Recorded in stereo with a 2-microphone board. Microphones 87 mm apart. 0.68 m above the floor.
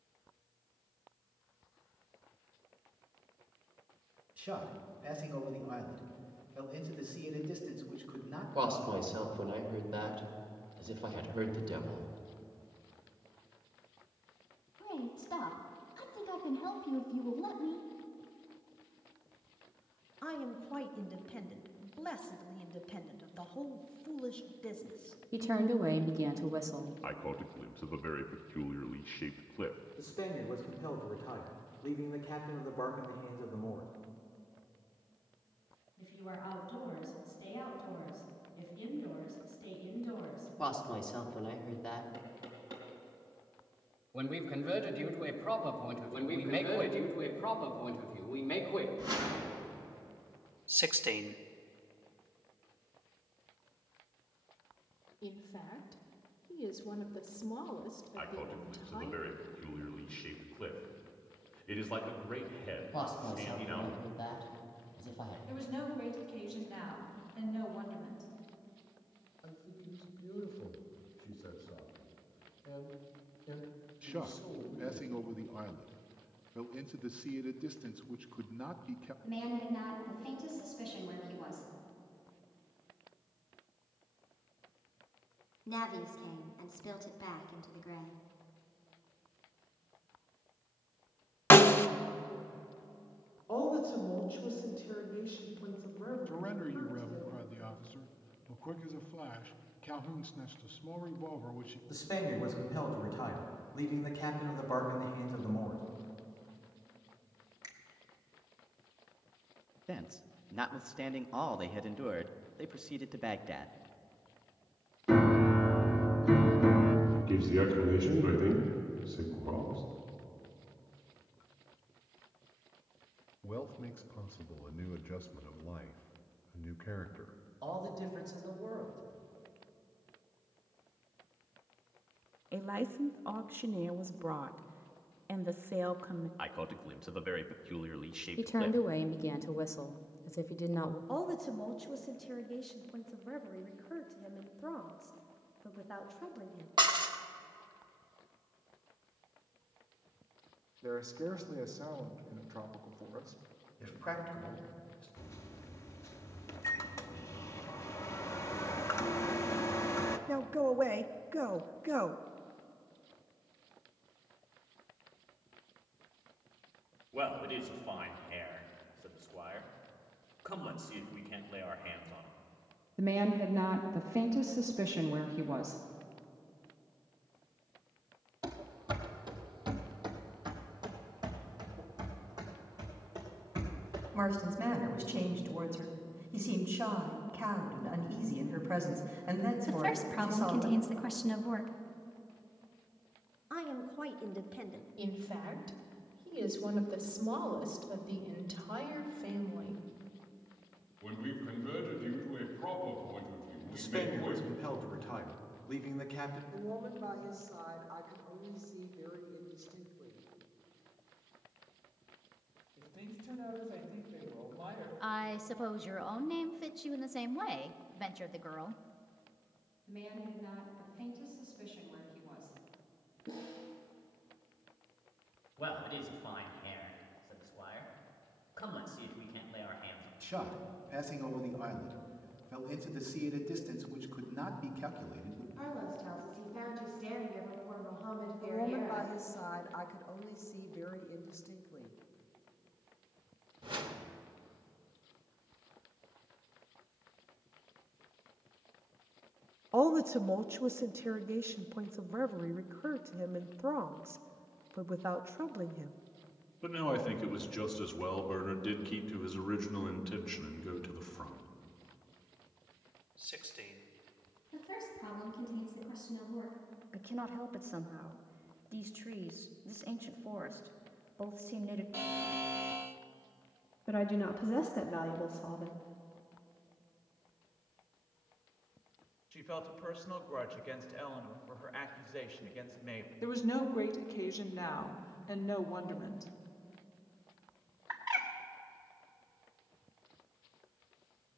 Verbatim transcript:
Shocked, passing over the islet, fell into the sea at a distance which could not be Crossed far. myself when I heard that, as if I had heard the devil. Wait, stop. I think I can help you if you will let me. I am quite independent, blessedly independent of the whole foolish business. He turned away and began to whistle. I caught a glimpse of a very peculiarly shaped cliff. The Spaniard was compelled to retire, leaving the captain of the bark in the hands of the Moor. If you are outdoors, stay outdoors. If indoors, stay indoors. Crossed myself when I heard that. When we've converted you to a proper point of view, when we've we converted may quit. you to a proper point of view, we may quit. sixteen. In fact, he is one of the smallest of I the caught a glimpse of a very peculiarly shaped cliff. It is like a great head Crossed myself when out. I heard that, as if I had. There was no great occasion now, and no wonderment. I think it is beautiful, she said softly, and, and Shocked, so passing over the islet, fell into the sea at a distance which could not be kept. The man had not the faintest suspicion where he was. Navius came and spilt it back into the grey. All the tumultuous interrogation points of reverence. Surrender, you rebel, cried the officer. But quick as a flash, Calhoun snatched a small revolver which he... The Spaniard was compelled to retire, leaving the captain of the bark in the hands of the Moors. Thence, notwithstanding all they had endured, they proceeded to Baghdad. That gives the explanation, I think, said Quarles. Wealth makes possible a new adjustment of life, a new character. All the difference in the world. A licensed auctioneer was brought, and the sale commenced. I caught a glimpse of a very peculiarly shaped He turned cliff. away and began to whistle, as if he did not... All the tumultuous interrogation points of reverie recurred to him in throngs, but without troubling him. There is scarcely a sound in a tropical forest. If practicable... Now go away. Go, go. Well, it is a fine hare, said the squire. Come, let's see if we can't lay our hands on him. The man had not the faintest suspicion where he was. Marston's manner was changed towards her. He seemed shy, cowed, and uneasy in her presence, and thenceforth... The first problem contains the question of work. I am quite independent. In fact, he is one of the smallest of the entire family. When we've converted you to a proper point of view, we the Spaniard was compelled to retire, leaving the captain... The woman by his side I could only see very indistinctly. If things turn out as I think they will, Meyer... I suppose your own name fits you in the same way, ventured the girl. The man had not the faintest suspicion where he was. Well, it is a fine hare, said the squire. Come, let's see if we can't lay our hands on him. Shocked, passing over the islet, fell into the sea at a distance which could not be calculated with... Carlos tells us he found you standing over poor Mohammed Ferreira. The woman by his side I could only see very indistinctly. All the tumultuous interrogation points of reverie recurred to him in throngs, but without troubling him. But now I think it was just as well Bernard did keep to his original intention and go to the front. sixteen. The first problem contains the question of work. I cannot help it somehow. These trees, this ancient forest, both seem native. But I do not possess that valuable solvent. She felt a personal grudge against Eleanor for her accusation against Mabel. There was no great occasion now, and no wonderment.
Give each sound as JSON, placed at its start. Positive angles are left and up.
{"t": 4.4, "sound": "a man speaking", "side_deg": -15, "distance_m": 2.5}
{"t": 8.6, "sound": "a woman speaking", "side_deg": -70, "distance_m": 2.0}
{"t": 14.8, "sound": "a woman speaking", "side_deg": 50, "distance_m": 1.2}
{"t": 20.2, "sound": "a woman speaking", "side_deg": 10, "distance_m": 1.1}
{"t": 25.3, "sound": "a woman speaking", "side_deg": -40, "distance_m": 1.1}
{"t": 27.0, "sound": "a man speaking", "side_deg": 20, "distance_m": 0.5}
{"t": 30.0, "sound": "a man speaking", "side_deg": 40, "distance_m": 1.4}
{"t": 36.0, "sound": "a woman speaking", "side_deg": 40, "distance_m": 5.0}
{"t": 40.6, "sound": "a woman speaking", "side_deg": 10, "distance_m": 1.8}
{"t": 42.1, "sound": "knocking", "side_deg": -55, "distance_m": 3.0}
{"t": 44.1, "sound": "a man speaking", "side_deg": -25, "distance_m": 1.3}
{"t": 46.1, "sound": "a man speaking", "side_deg": 20, "distance_m": 1.9}
{"t": 49.0, "sound": "a whoosh", "side_deg": -50, "distance_m": 4.5}
{"t": 50.7, "sound": "a man speaking", "side_deg": -25, "distance_m": 0.6}
{"t": 55.2, "sound": "a woman speaking", "side_deg": 45, "distance_m": 0.9}
{"t": 58.2, "sound": "a man speaking", "side_deg": 15, "distance_m": 1.8}
{"t": 62.9, "sound": "a woman speaking", "side_deg": 55, "distance_m": 4.0}
{"t": 65.5, "sound": "a woman speaking", "side_deg": -5, "distance_m": 5.5}
{"t": 69.4, "sound": "a man speaking", "side_deg": 45, "distance_m": 2.5}
{"t": 74.0, "sound": "a man speaking", "side_deg": -15, "distance_m": 0.6}
{"t": 79.2, "sound": "a woman speaking", "side_deg": 0, "distance_m": 5.5}
{"t": 85.7, "sound": "a woman speaking", "side_deg": 50, "distance_m": 1.4}
{"t": 91.5, "sound": "a snare drum", "side_deg": 25, "distance_m": 0.6}
{"t": 93.5, "sound": "a woman speaking", "side_deg": 25, "distance_m": 2.5}
{"t": 96.3, "sound": "a man speaking", "side_deg": 15, "distance_m": 0.8}
{"t": 101.9, "sound": "a man speaking", "side_deg": 45, "distance_m": 2.0}
{"t": 107.6, "sound": "a finger snap", "side_deg": -50, "distance_m": 1.3}
{"t": 109.9, "sound": "a man speaking", "side_deg": -10, "distance_m": 0.5}
{"t": 115.1, "sound": "a piano", "side_deg": -5, "distance_m": 1.3}
{"t": 117.1, "sound": "a man speaking", "side_deg": -60, "distance_m": 1.9}
{"t": 123.4, "sound": "a man speaking", "side_deg": 20, "distance_m": 0.7}
{"t": 127.6, "sound": "a man speaking", "side_deg": -50, "distance_m": 3.0}
{"t": 132.5, "sound": "a woman speaking", "side_deg": -25, "distance_m": 0.6}
{"t": 136.4, "sound": "a man speaking", "side_deg": -10, "distance_m": 0.6}
{"t": 138.4, "sound": "a woman speaking", "side_deg": 35, "distance_m": 0.6}
{"t": 141.1, "sound": "a woman speaking", "side_deg": 0, "distance_m": 0.9}
{"t": 146.8, "sound": "dishes clattering", "side_deg": -65, "distance_m": 0.9}
{"t": 150.8, "sound": "a man speaking", "side_deg": -45, "distance_m": 1.2}
{"t": 153.8, "sound": "a man speaking", "side_deg": 15, "distance_m": 3.0}
{"t": 155.2, "sound": "a microwave", "side_deg": 35, "distance_m": 0.7}
{"t": 160.3, "sound": "a man speaking", "side_deg": -25, "distance_m": 0.6}
{"t": 167.1, "sound": "a man speaking", "side_deg": -45, "distance_m": 1.7}
{"t": 173.0, "sound": "a woman speaking", "side_deg": -35, "distance_m": 0.8}
{"t": 178.4, "sound": "running footsteps", "side_deg": -50, "distance_m": 1.1}
{"t": 184.1, "sound": "a woman speaking", "side_deg": -30, "distance_m": 1.7}
{"t": 189.7, "sound": "a woman speaking", "side_deg": 0, "distance_m": 1.1}
{"t": 193.5, "sound": "a woman speaking", "side_deg": -10, "distance_m": 0.9}
{"t": 195.0, "sound": "a woman speaking", "side_deg": -70, "distance_m": 2.5}
{"t": 201.0, "sound": "a man speaking", "side_deg": 10, "distance_m": 3.5}
{"t": 203.7, "sound": "a man speaking", "side_deg": 10, "distance_m": 1.7}
{"t": 206.5, "sound": "a woman speaking", "side_deg": -45, "distance_m": 2.0}
{"t": 212.8, "sound": "a man speaking", "side_deg": -70, "distance_m": 2.0}
{"t": 215.0, "sound": "a woman speaking", "side_deg": -5, "distance_m": 0.5}
{"t": 219.9, "sound": "a woman speaking", "side_deg": -15, "distance_m": 5.5}
{"t": 223.3, "sound": "a snare drum", "side_deg": 50, "distance_m": 5.0}
{"t": 225.6, "sound": "a man speaking", "side_deg": 45, "distance_m": 2.5}
{"t": 230.2, "sound": "a man speaking", "side_deg": -30, "distance_m": 1.7}
{"t": 235.6, "sound": "a woman speaking", "side_deg": 0, "distance_m": 5.5}
{"t": 238.4, "sound": "a woman speaking", "side_deg": 30, "distance_m": 0.9}
{"t": 243.6, "sound": "a whoosh", "side_deg": -75, "distance_m": 1.1}
{"t": 249.7, "sound": "a woman speaking", "side_deg": -30, "distance_m": 0.6}
{"t": 256.6, "sound": "a man speaking", "side_deg": 5, "distance_m": 1.4}
{"t": 263.2, "sound": "a man speaking", "side_deg": -15, "distance_m": 1.2}
{"t": 264.5, "sound": "a woman speaking", "side_deg": 55, "distance_m": 4.5}
{"t": 266.9, "sound": "a woman speaking", "side_deg": -30, "distance_m": 0.8}
{"t": 271.9, "sound": "a buzzer", "side_deg": -30, "distance_m": 0.5}
{"t": 273.9, "sound": "a woman speaking", "side_deg": 25, "distance_m": 0.8}
{"t": 279.3, "sound": "a woman speaking", "side_deg": 0, "distance_m": 1.1}
{"t": 283.2, "sound": "a woman speaking", "side_deg": 40, "distance_m": 1.0}
{"t": 287.9, "sound": "a bird", "side_deg": -50, "distance_m": 1.7}